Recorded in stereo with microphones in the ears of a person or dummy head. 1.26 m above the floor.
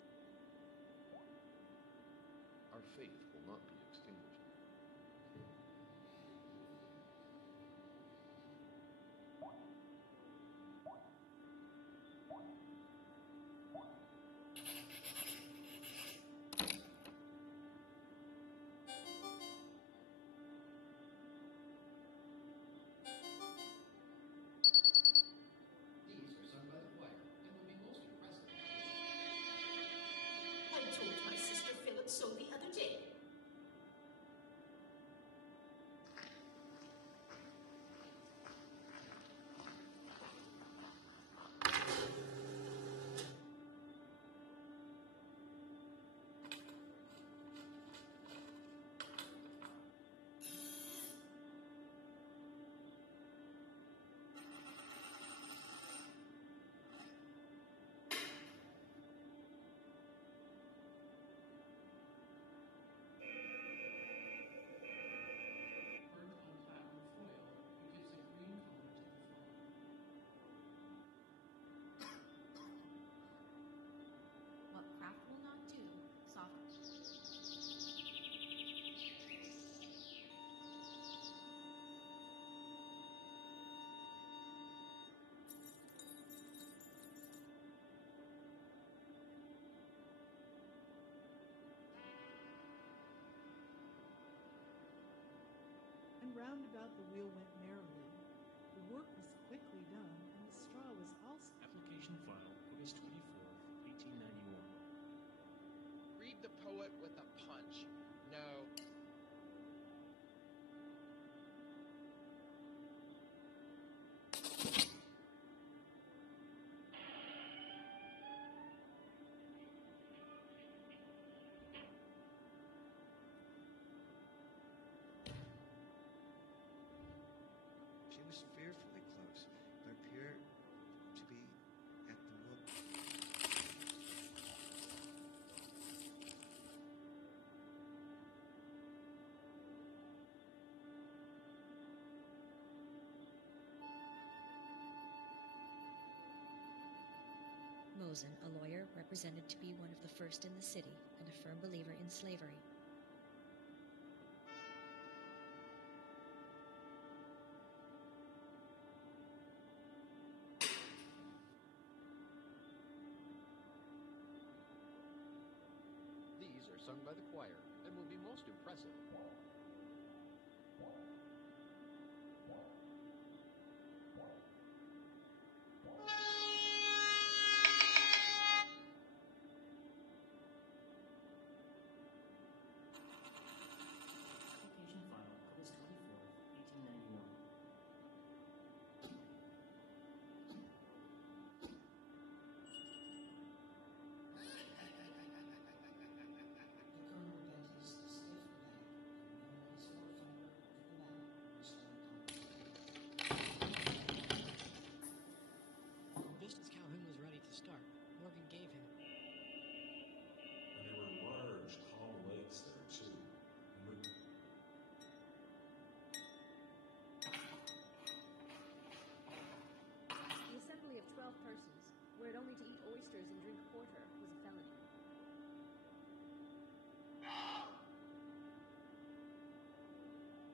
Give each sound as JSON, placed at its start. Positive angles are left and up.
{"t": 1.1, "sound": "dripping", "side_deg": 70, "distance_m": 1.0}
{"t": 2.7, "sound": "a man speaking", "side_deg": -5, "distance_m": 1.4}
{"t": 5.2, "sound": "a toilet flushing", "side_deg": 35, "distance_m": 6.5}
{"t": 9.4, "sound": "dripping", "side_deg": 0, "distance_m": 7.0}
{"t": 14.6, "sound": "writing", "side_deg": -5, "distance_m": 2.5}
{"t": 16.5, "sound": "tearing paper", "side_deg": 10, "distance_m": 1.3}
{"t": 18.9, "sound": "a ringtone", "side_deg": 45, "distance_m": 1.5}
{"t": 24.6, "sound": "an alarm", "side_deg": 75, "distance_m": 0.6}
{"t": 26.1, "sound": "a man speaking", "side_deg": -35, "distance_m": 9.5}
{"t": 28.5, "sound": "a violin", "side_deg": -55, "distance_m": 3.5}
{"t": 30.7, "sound": "a woman speaking", "side_deg": 80, "distance_m": 5.0}
{"t": 36.1, "sound": "footsteps", "side_deg": 65, "distance_m": 4.0}
{"t": 41.6, "sound": "a drill", "side_deg": -80, "distance_m": 2.5}
{"t": 46.4, "sound": "scissors", "side_deg": -45, "distance_m": 2.0}
{"t": 50.4, "sound": "a zipper", "side_deg": 0, "distance_m": 5.0}
{"t": 54.4, "sound": "a dropped coin", "side_deg": -25, "distance_m": 3.5}
{"t": 58.1, "sound": "a clap", "side_deg": 5, "distance_m": 3.0}
{"t": 63.2, "sound": "an alarm", "side_deg": -75, "distance_m": 0.8}
{"t": 66.1, "sound": "a woman speaking", "side_deg": -65, "distance_m": 8.5}
{"t": 72.0, "sound": "a cough", "side_deg": 75, "distance_m": 2.5}
{"t": 74.7, "sound": "a woman speaking", "side_deg": -75, "distance_m": 1.8}
{"t": 76.7, "sound": "a bird", "side_deg": 65, "distance_m": 6.0}
{"t": 80.3, "sound": "a violin", "side_deg": 30, "distance_m": 1.1}
{"t": 85.5, "sound": "keys jangling", "side_deg": 50, "distance_m": 0.9}
{"t": 91.9, "sound": "a trumpet", "side_deg": 50, "distance_m": 2.5}
{"t": 96.2, "sound": "a woman speaking", "side_deg": 0, "distance_m": 0.6}
{"t": 101.6, "sound": "a man speaking", "side_deg": -60, "distance_m": 1.9}
{"t": 106.2, "sound": "a woman speaking", "side_deg": -5, "distance_m": 0.6}
{"t": 108.8, "sound": "dishes clattering", "side_deg": 25, "distance_m": 1.3}
{"t": 114.3, "sound": "writing", "side_deg": 45, "distance_m": 1.2}
{"t": 116.9, "sound": "a squeak", "side_deg": -50, "distance_m": 1.7}
{"t": 121.6, "sound": "a thud", "side_deg": 55, "distance_m": 9.0}
{"t": 128.1, "sound": "a man speaking", "side_deg": 45, "distance_m": 1.4}
{"t": 132.7, "sound": "a crack", "side_deg": 35, "distance_m": 1.2}
{"t": 143.8, "sound": "a flute", "side_deg": -20, "distance_m": 1.2}
{"t": 147.9, "sound": "a woman speaking", "side_deg": -50, "distance_m": 0.5}
{"t": 154.4, "sound": "a trumpet", "side_deg": 65, "distance_m": 1.6}
{"t": 160.6, "sound": "a clap", "side_deg": 50, "distance_m": 1.1}
{"t": 166.4, "sound": "a man speaking", "side_deg": 5, "distance_m": 0.5}
{"t": 169.1, "sound": "dripping", "side_deg": 80, "distance_m": 8.0}
{"t": 176.0, "sound": "a siren", "side_deg": 20, "distance_m": 2.5}
{"t": 177.6, "sound": "tapping", "side_deg": -15, "distance_m": 0.6}
{"t": 182.9, "sound": "a dropped coin", "side_deg": -25, "distance_m": 1.1}
{"t": 184.5, "sound": "a man speaking", "side_deg": 65, "distance_m": 2.5}
{"t": 189.0, "sound": "a whoosh", "side_deg": -20, "distance_m": 2.5}
{"t": 192.7, "sound": "a bell", "side_deg": 70, "distance_m": 7.0}
{"t": 194.3, "sound": "laughter", "side_deg": 75, "distance_m": 8.5}
{"t": 196.9, "sound": "a man speaking", "side_deg": -25, "distance_m": 9.5}
{"t": 202.3, "sound": "a rattle", "side_deg": 0, "distance_m": 3.5}
{"t": 205.0, "sound": "knocking", "side_deg": 70, "distance_m": 7.0}
{"t": 206.4, "sound": "a man speaking", "side_deg": 0, "distance_m": 0.6}
{"t": 209.0, "sound": "an alarm", "side_deg": 35, "distance_m": 3.5}
{"t": 210.8, "sound": "a man speaking", "side_deg": 75, "distance_m": 5.5}
{"t": 214.0, "sound": "a clink", "side_deg": 85, "distance_m": 2.0}
{"t": 217.2, "sound": "scissors", "side_deg": -10, "distance_m": 7.5}
{"t": 220.5, "sound": "a woman speaking", "side_deg": -15, "distance_m": 0.6}
{"t": 227.2, "sound": "a scream", "side_deg": 0, "distance_m": 8.0}